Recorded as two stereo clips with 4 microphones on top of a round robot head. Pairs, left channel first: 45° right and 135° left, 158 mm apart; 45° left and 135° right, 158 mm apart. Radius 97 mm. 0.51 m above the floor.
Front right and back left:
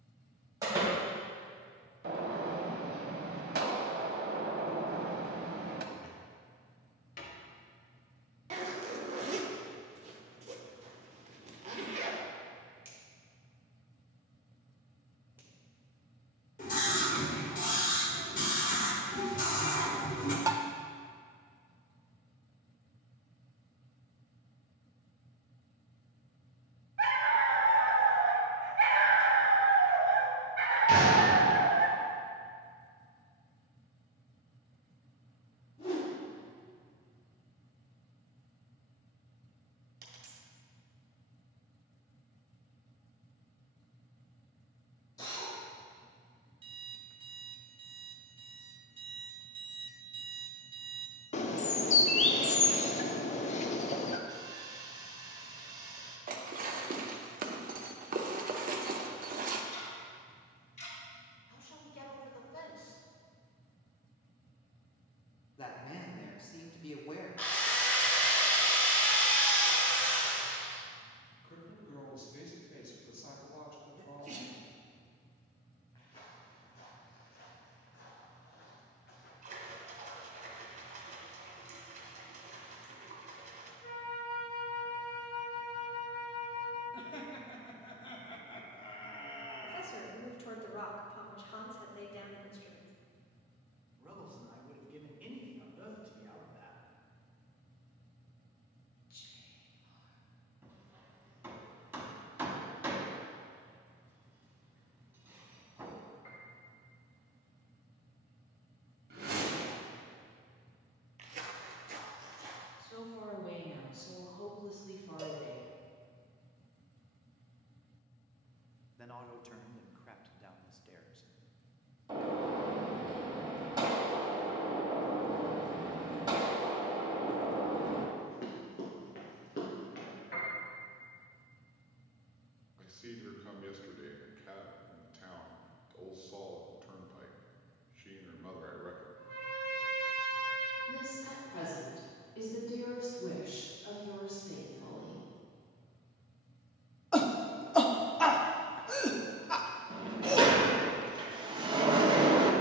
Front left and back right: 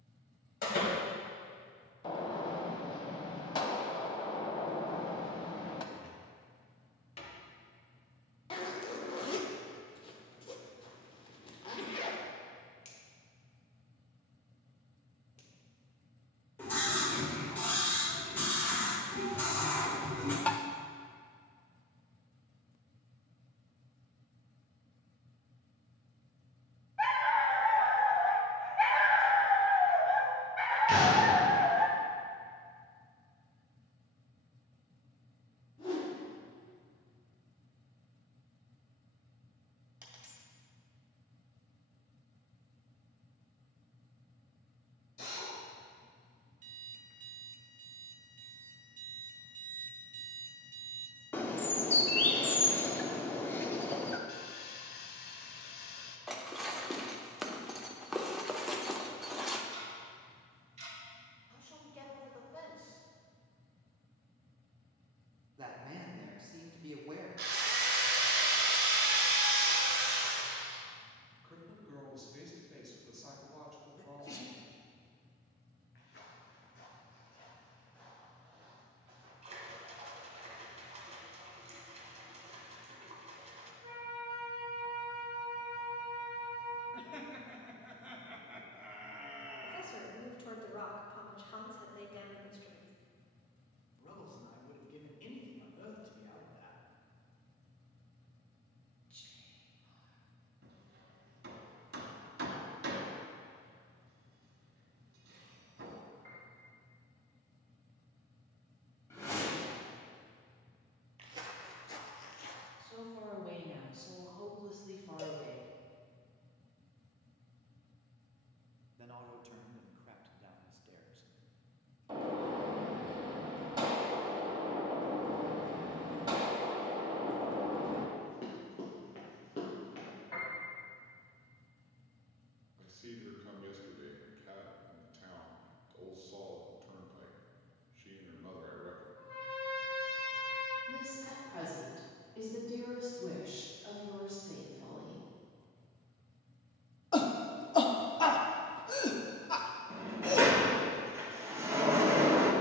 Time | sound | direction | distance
0.6 | a door slam | 65° left | 2.5 m
2.0 | a gunshot | 105° left | 0.6 m
5.9 | a cupboard door | 5° right | 1.0 m
8.5 | a zipper | 95° left | 1.0 m
12.8 | a finger snap | 65° left | 1.7 m
16.6 | a scream | 30° right | 1.9 m
20.5 | tapping | 110° left | 0.5 m
27.0 | a dog barking | 135° left | 0.8 m
30.9 | an explosion | 75° left | 2.5 m
35.8 | a whoosh | 5° right | 2.5 m
40.0 | a dropped coin | 145° left | 1.5 m
45.2 | a drill | 20° left | 3 m
46.6 | an alarm clock | 170° right | 0.8 m
51.3 | a bird | 30° right | 0.6 m
54.3 | sawing | 70° left | 0.6 m
56.3 | dishes clattering | 135° left | 0.8 m
59.7 | ticking | 90° right | 2.5 m
61.5 | a woman speaking | 30° right | 2 m
65.6 | a man speaking | 85° right | 1.1 m
67.4 | a drill | 125° right | 1.1 m
71.4 | a woman speaking | 45° right | 2.5 m
74.0 | a sneeze | 110° left | 1.4 m
76.0 | footsteps | 25° left | 2 m
79.4 | a splash | 175° left | 1.2 m
83.8 | a flute | 65° right | 2.5 m
86.9 | laughter | 60° right | 1.4 m
89.6 | a woman speaking | 5° right | 1.8 m
94.0 | a man speaking | 55° left | 1.9 m
99.1 | whispering | 35° right | 2 m
100.6 | hammering | 150° right | 0.9 m
106.2 | a piano | 90° right | 3 m
109.1 | a whoosh | 120° left | 1.6 m
111.2 | footsteps | 175° left | 0.9 m
112.8 | a woman speaking | 35° right | 2.5 m
115.2 | a cowbell | 80° left | 1.1 m
119.0 | a man speaking | 130° right | 0.8 m
122.1 | a gunshot | straight behind | 1.7 m
128.2 | running footsteps | 10° right | 2.0 m
130.3 | a piano | 15° right | 2 m
132.8 | a man speaking | 145° right | 1.4 m
139.2 | a trumpet | 100° left | 2 m
140.9 | a woman speaking | 35° right | 2.5 m
147.1 | a shout | 35° left | 0.8 m
149.9 | a sliding door | 165° left | 0.9 m